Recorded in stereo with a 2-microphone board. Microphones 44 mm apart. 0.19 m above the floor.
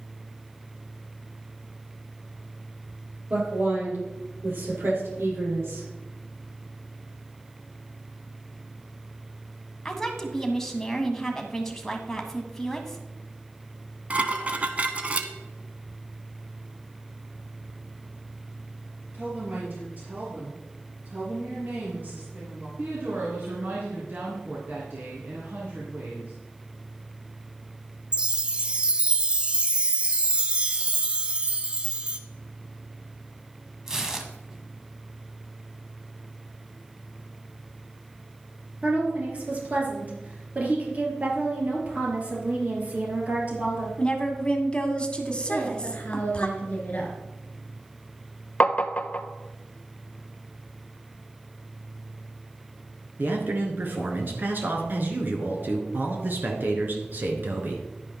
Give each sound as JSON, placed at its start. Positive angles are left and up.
{"t": 3.3, "sound": "a woman speaking", "side_deg": -35, "distance_m": 5.5}
{"t": 9.8, "sound": "a woman speaking", "side_deg": 10, "distance_m": 1.6}
{"t": 14.1, "sound": "dishes clattering", "side_deg": -35, "distance_m": 1.1}
{"t": 19.1, "sound": "a woman speaking", "side_deg": -40, "distance_m": 4.0}
{"t": 22.8, "sound": "a woman speaking", "side_deg": -55, "distance_m": 2.0}
{"t": 28.1, "sound": "a chime", "side_deg": -25, "distance_m": 0.8}
{"t": 33.9, "sound": "tearing paper", "side_deg": -15, "distance_m": 1.4}
{"t": 38.8, "sound": "a woman speaking", "side_deg": -35, "distance_m": 4.0}
{"t": 44.0, "sound": "a woman speaking", "side_deg": 25, "distance_m": 1.4}
{"t": 45.5, "sound": "a woman speaking", "side_deg": 40, "distance_m": 2.5}
{"t": 48.6, "sound": "tapping", "side_deg": 30, "distance_m": 0.6}
{"t": 53.2, "sound": "a man speaking", "side_deg": -50, "distance_m": 2.5}